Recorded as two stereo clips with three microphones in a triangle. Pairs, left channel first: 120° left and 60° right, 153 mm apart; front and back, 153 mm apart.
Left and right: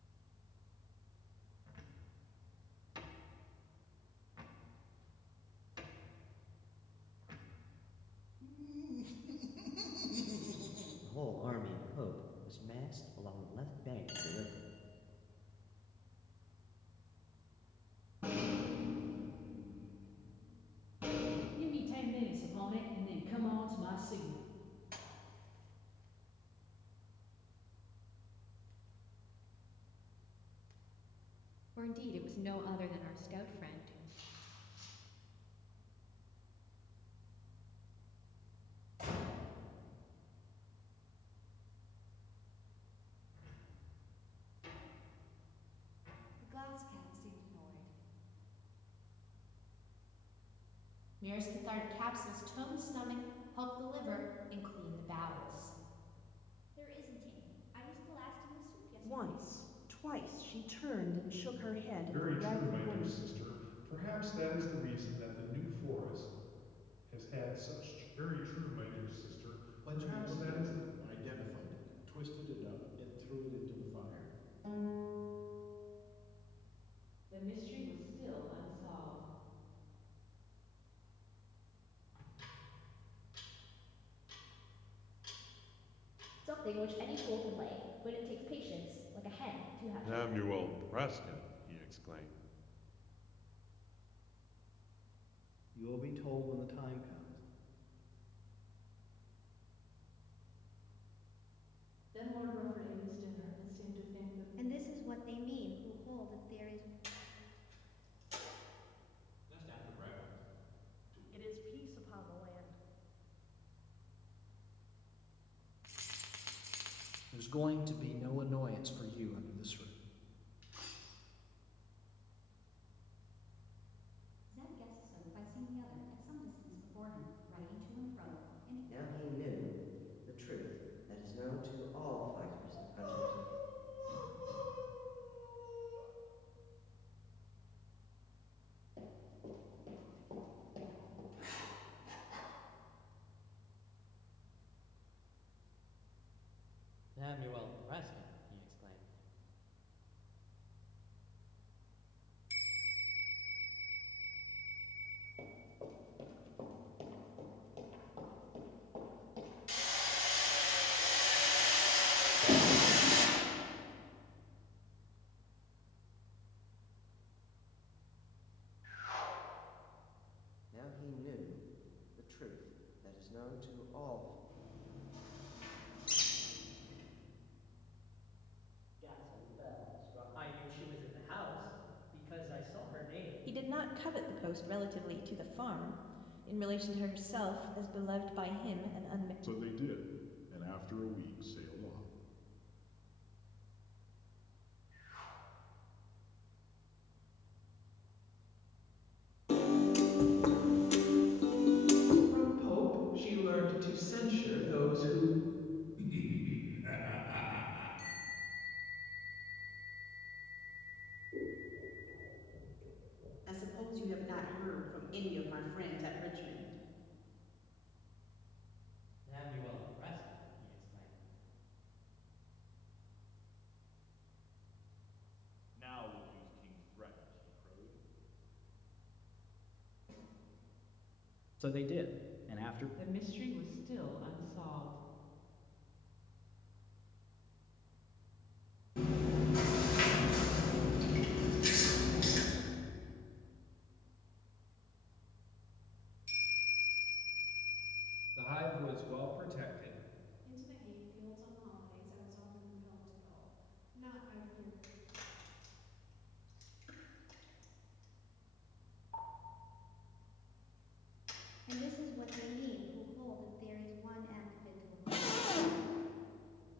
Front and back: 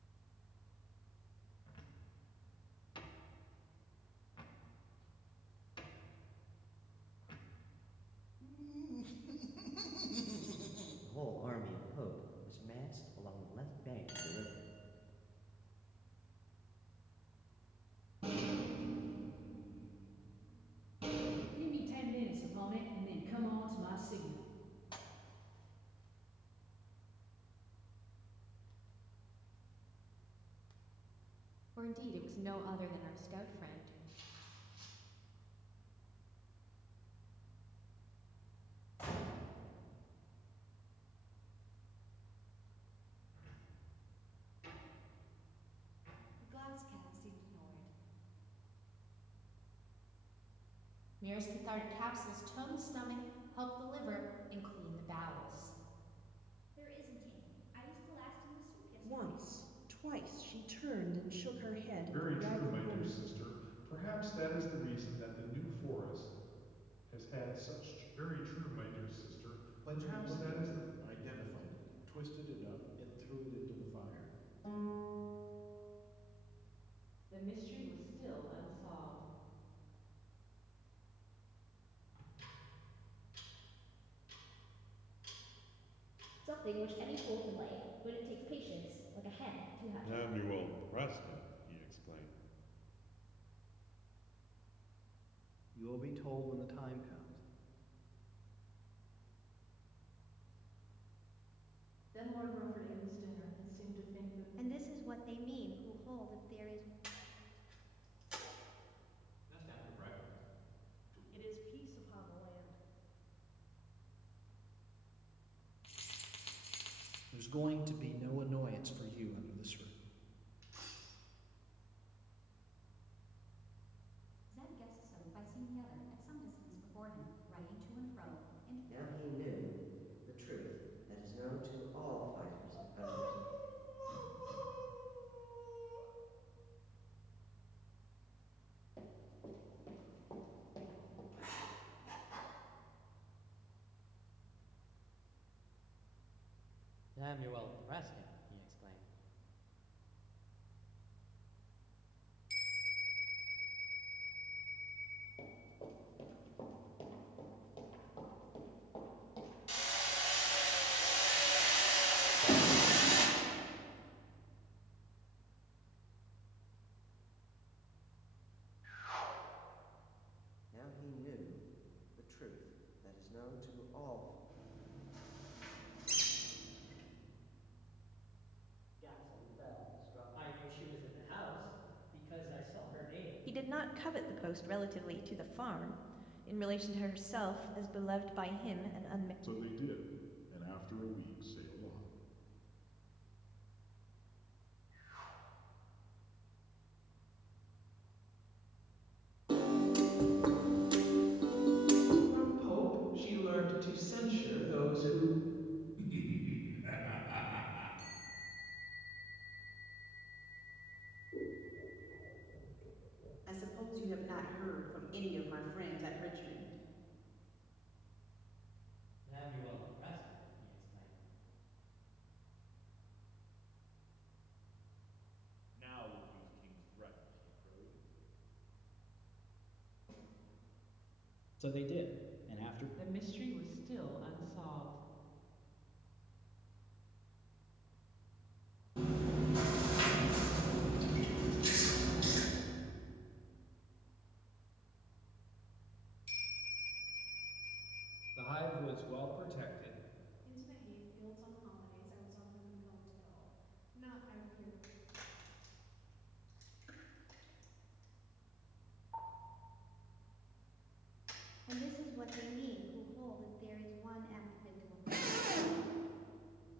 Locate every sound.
1.7 s a cupboard door: 25° right, 0.6 m
8.4 s laughter: 80° right, 1.0 m
11.0 s a man speaking: 70° left, 0.5 m
14.1 s a clink: 80° left, 1.3 m
18.2 s a rattle: 135° right, 0.9 m
21.6 s a woman speaking: 170° left, 0.7 m
24.9 s a pop: 60° right, 0.7 m
31.8 s a woman speaking: 115° left, 0.7 m
34.1 s tearing paper: 125° right, 3 m
39.0 s a gunshot: 75° right, 3 m
43.3 s a cupboard door: 175° left, 3 m
46.4 s a woman speaking: 130° right, 1.3 m
51.2 s a woman speaking: 115° right, 1.2 m
56.8 s a woman speaking: 170° left, 2 m
59.0 s a woman speaking: 165° right, 0.6 m
62.1 s a man speaking: 60° right, 2 m
68.1 s a man speaking: 85° left, 1.5 m
69.8 s a man speaking: 110° right, 1.6 m
74.6 s a guitar: 55° right, 2 m
77.3 s a woman speaking: 110° right, 3 m
82.2 s ticking: straight behind, 1.8 m
86.5 s a woman speaking: 140° right, 0.8 m
90.0 s a man speaking: 30° left, 0.5 m
95.8 s a man speaking: 95° left, 0.7 m
102.1 s a woman speaking: 110° right, 3 m
104.6 s a woman speaking: 95° left, 0.8 m
107.0 s breathing: 95° right, 1.3 m
109.5 s a man speaking: 110° right, 3 m
111.3 s a woman speaking: 40° left, 1.0 m
115.8 s keys jangling: 5° left, 0.5 m
117.3 s a man speaking: 170° left, 0.5 m
120.6 s a dropped coin: 125° right, 0.7 m
124.5 s a woman speaking: 90° right, 1.7 m
128.9 s a man speaking: 150° left, 1.5 m
132.8 s crying: 85° left, 2.5 m
139.0 s running footsteps: 85° right, 3 m; by 141.2 s 55° right, 2.5 m
141.3 s writing: 75° right, 1.6 m
147.2 s a man speaking: 115° right, 0.5 m
152.5 s a bell: 15° left, 1.0 m
155.4 s running footsteps: straight ahead, 1.4 m; by 159.6 s 55° right, 2.5 m
159.7 s hammering: 45° right, 2.0 m
162.3 s a splash: 55° right, 1.3 m
168.8 s a whoosh: 85° left, 1.6 m
170.7 s a man speaking: 65° left, 0.8 m
174.5 s chewing: 90° left, 2.5 m
176.1 s a bird: 175° left, 1.0 m
179.0 s a man speaking: 95° right, 3 m
180.3 s a woman speaking: 155° right, 3 m
183.5 s a woman speaking: 100° right, 0.6 m
189.4 s a man speaking: 60° left, 0.7 m
194.9 s a whoosh: 125° left, 1.5 m
199.5 s a piano: 135° left, 0.6 m
202.3 s a woman speaking: 140° left, 3 m
206.0 s laughter: 125° right, 3 m
208.0 s a bell: 120° right, 2.5 m
211.3 s scissors: 35° right, 1.2 m
213.5 s a woman speaking: 110° left, 2.5 m
219.3 s a man speaking: 165° left, 3 m
225.8 s a man speaking: 160° right, 0.8 m
230.1 s a snare drum: 60° right, 2.5 m
231.6 s a man speaking: 40° left, 0.6 m
233.0 s a woman speaking: 90° left, 1.0 m
239.0 s chewing: 125° left, 1.3 m
246.3 s a bell: 130° right, 1.9 m
248.4 s a man speaking: 55° right, 0.9 m
250.4 s a woman speaking: 105° right, 2 m
254.8 s a crack: 110° left, 2 m
261.7 s a woman speaking: 100° left, 1.4 m
265.1 s a scream: 170° left, 0.7 m